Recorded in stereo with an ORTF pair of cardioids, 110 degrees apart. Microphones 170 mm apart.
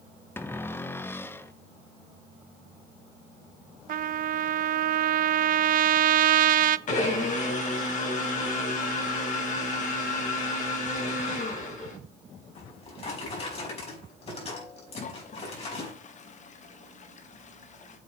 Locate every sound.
0.4 s a cupboard door: 10° left, 0.9 m
3.9 s a trumpet: 50° right, 0.6 m
6.9 s a blender: 45° left, 5 m
12.6 s a drawer: 35° left, 5.5 m
14.9 s a toilet flushing: 40° left, 1.5 m